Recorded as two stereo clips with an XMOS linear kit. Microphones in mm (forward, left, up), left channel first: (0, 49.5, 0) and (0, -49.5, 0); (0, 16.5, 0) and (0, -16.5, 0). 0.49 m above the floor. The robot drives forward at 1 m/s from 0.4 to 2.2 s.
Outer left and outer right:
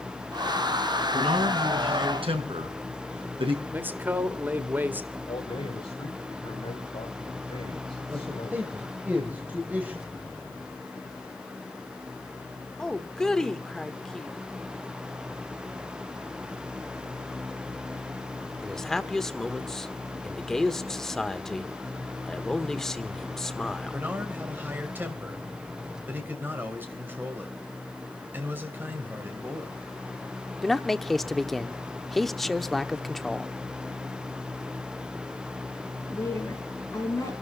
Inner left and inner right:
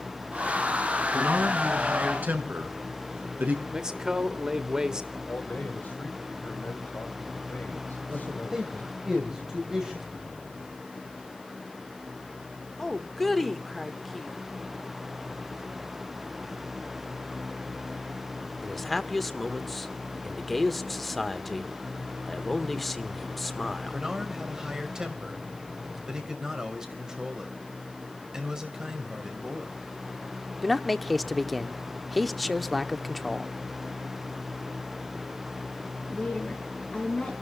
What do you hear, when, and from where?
1.1 s a man speaking: 75° right (ahead or behind), 4.5 m; by 3.6 s 65° right (ahead or behind), 4.5 m
3.7 s a man speaking: 20° right (ahead or behind), 1.8 m
5.3 s a man speaking: 60° left (ahead or behind), 3 m
8.1 s a man speaking: 15° right (ahead or behind), 2.5 m
12.8 s a woman speaking: 5° left (ahead or behind), 1.4 m
18.6 s a man speaking: 5° left (ahead or behind), 1.3 m
23.9 s a man speaking: 20° right (ahead or behind), 3 m
30.6 s a man speaking: centre (ahead or behind), 1.0 m
36.1 s a woman speaking: 30° left (ahead or behind), 6 m